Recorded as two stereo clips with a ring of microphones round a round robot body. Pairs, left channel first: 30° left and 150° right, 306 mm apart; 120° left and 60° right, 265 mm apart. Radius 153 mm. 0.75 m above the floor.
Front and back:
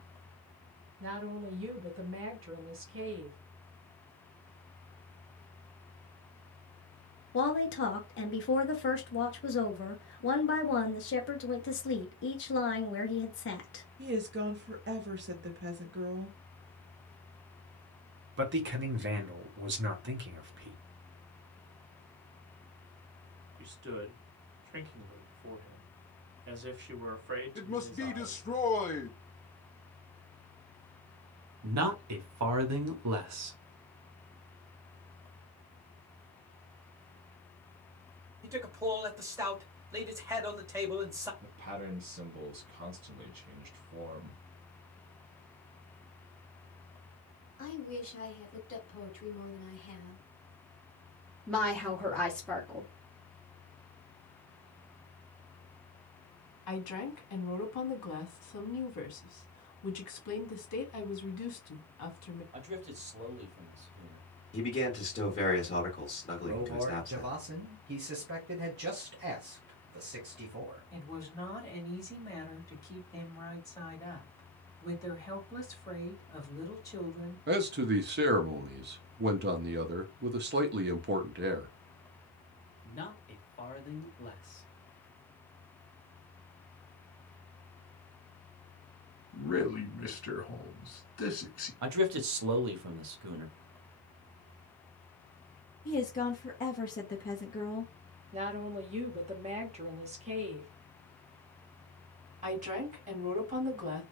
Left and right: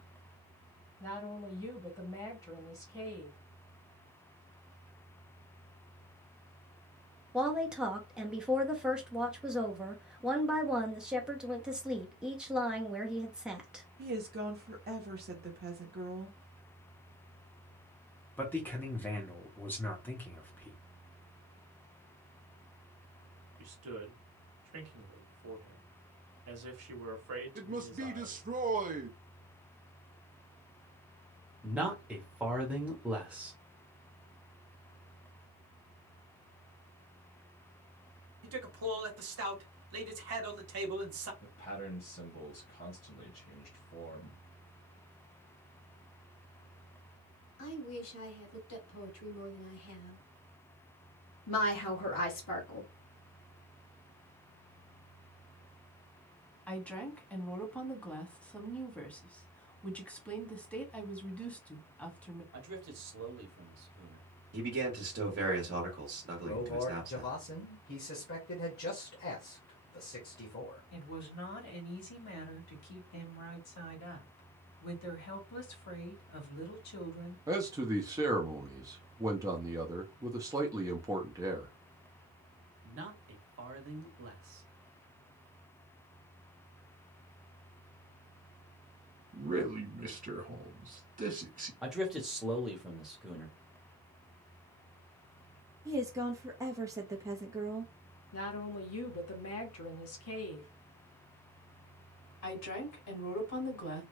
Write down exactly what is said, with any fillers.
Not only you, but the magter in this cave. While they talked, and before the first watch was over, one by one the shepherds went to sleep, each lying where he had sat. He is gone forever, said the peasant girl. But the cunning vandal was not thinking of Pete. She stood, shrinkingly before him, as if she were afraid to It must be eyes. destroyed! Not a farthing less. He took a pull at the stout, laid his head on the table, and sat. The patterned symbols constantly changed form. I wish I had looked up poetry more than I have. My, how her eyes sparkled. I drank and wrote upon the glass some new verses, which explained the state I was reduced to after me. I drifted slowly from the spoon. He began to stow various articles snugly into his knapsack. Javasin, he suspected, had just asked the sixty-four. It was not an easy matter to keep them right side up, with their helpless freight of little children. As to the ceremonies, went on the other, with a slightly important air. Not a farthing less. Really, Mister Holmes, this ex- I drifted slowly from the schooner. He is gone forever, said the peasant girl. Not only you, but the magter in this cave. I drank and wrote upon the glass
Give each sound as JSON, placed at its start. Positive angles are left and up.
{"t": 1.0, "sound": "a woman speaking", "azimuth_deg": -165, "distance_m": 1.2}
{"t": 7.3, "sound": "a woman speaking", "azimuth_deg": 25, "distance_m": 0.8}
{"t": 14.0, "sound": "a woman speaking", "azimuth_deg": -105, "distance_m": 0.8}
{"t": 18.4, "sound": "a man speaking", "azimuth_deg": -160, "distance_m": 0.8}
{"t": 23.6, "sound": "a man speaking", "azimuth_deg": -95, "distance_m": 1.0}
{"t": 27.6, "sound": "a man speaking", "azimuth_deg": -20, "distance_m": 0.9}
{"t": 31.6, "sound": "a man speaking", "azimuth_deg": -145, "distance_m": 0.8}
{"t": 38.4, "sound": "a man speaking", "azimuth_deg": -70, "distance_m": 1.2}
{"t": 41.4, "sound": "a man speaking", "azimuth_deg": 175, "distance_m": 1.4}
{"t": 47.6, "sound": "a woman speaking", "azimuth_deg": 95, "distance_m": 1.8}
{"t": 51.5, "sound": "a woman speaking", "azimuth_deg": 115, "distance_m": 1.4}
{"t": 56.7, "sound": "a woman speaking", "azimuth_deg": 35, "distance_m": 1.3}
{"t": 62.5, "sound": "a man speaking", "azimuth_deg": -80, "distance_m": 1.3}
{"t": 64.5, "sound": "a man speaking", "azimuth_deg": -25, "distance_m": 1.3}
{"t": 66.4, "sound": "a man speaking", "azimuth_deg": 165, "distance_m": 1.2}
{"t": 70.9, "sound": "a woman speaking", "azimuth_deg": 110, "distance_m": 1.6}
{"t": 77.5, "sound": "a man speaking", "azimuth_deg": -130, "distance_m": 0.5}
{"t": 82.8, "sound": "a man speaking", "azimuth_deg": -30, "distance_m": 1.2}
{"t": 89.3, "sound": "a man speaking", "azimuth_deg": -5, "distance_m": 1.8}
{"t": 91.8, "sound": "a man speaking", "azimuth_deg": -150, "distance_m": 0.8}
{"t": 95.8, "sound": "a woman speaking", "azimuth_deg": 5, "distance_m": 0.8}
{"t": 98.3, "sound": "a woman speaking", "azimuth_deg": 145, "distance_m": 1.1}
{"t": 102.4, "sound": "a woman speaking", "azimuth_deg": 145, "distance_m": 1.7}